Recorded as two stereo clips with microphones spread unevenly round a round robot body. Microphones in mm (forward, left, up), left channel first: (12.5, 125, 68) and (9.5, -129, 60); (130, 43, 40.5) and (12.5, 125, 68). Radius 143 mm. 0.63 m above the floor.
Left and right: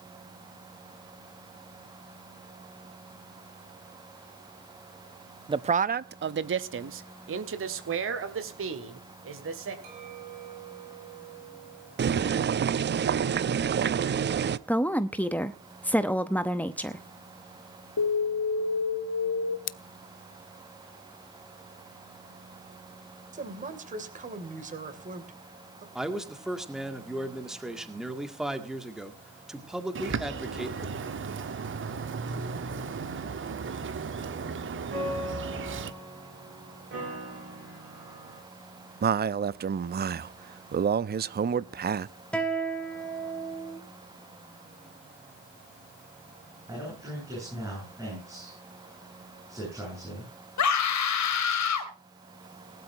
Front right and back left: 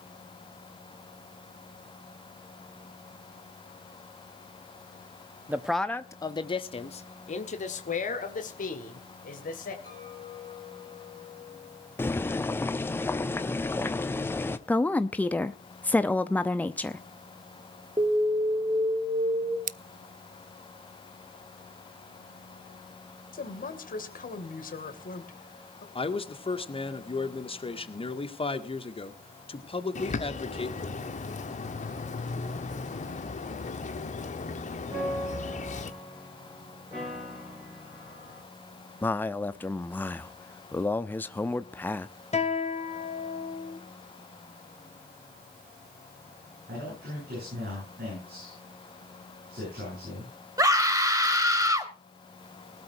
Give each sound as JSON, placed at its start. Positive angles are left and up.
{"t": 5.5, "sound": "a man speaking", "azimuth_deg": -130, "distance_m": 0.6}
{"t": 9.8, "sound": "a clink", "azimuth_deg": -115, "distance_m": 10.0}
{"t": 12.0, "sound": "boiling", "azimuth_deg": -85, "distance_m": 0.6}
{"t": 14.7, "sound": "a woman speaking", "azimuth_deg": 10, "distance_m": 0.8}
{"t": 18.0, "sound": "an alarm", "azimuth_deg": 90, "distance_m": 2.5}
{"t": 19.7, "sound": "scissors", "azimuth_deg": 115, "distance_m": 0.5}
{"t": 23.3, "sound": "a man speaking", "azimuth_deg": -30, "distance_m": 2.5}
{"t": 25.9, "sound": "a man speaking", "azimuth_deg": -5, "distance_m": 2.0}
{"t": 29.9, "sound": "a bird", "azimuth_deg": -55, "distance_m": 1.3}
{"t": 34.9, "sound": "a piano", "azimuth_deg": -140, "distance_m": 10.0}
{"t": 39.0, "sound": "a man speaking", "azimuth_deg": -85, "distance_m": 0.6}
{"t": 42.3, "sound": "a guitar", "azimuth_deg": 5, "distance_m": 2.5}
{"t": 46.7, "sound": "a man speaking", "azimuth_deg": -170, "distance_m": 10.0}
{"t": 50.6, "sound": "a scream", "azimuth_deg": 75, "distance_m": 3.0}